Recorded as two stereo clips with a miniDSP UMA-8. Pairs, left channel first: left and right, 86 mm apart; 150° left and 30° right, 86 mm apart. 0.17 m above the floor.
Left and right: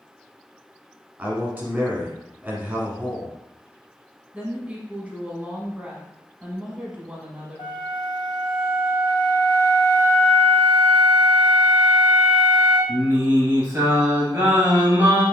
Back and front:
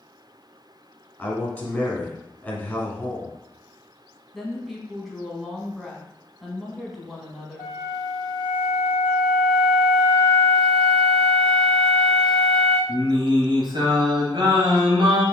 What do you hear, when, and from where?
1.2 s a man speaking: 150° right, 1.3 m
4.3 s a woman speaking: 120° right, 1.0 m
7.6 s a flute: 115° left, 1.9 m
12.9 s singing: 20° right, 1.5 m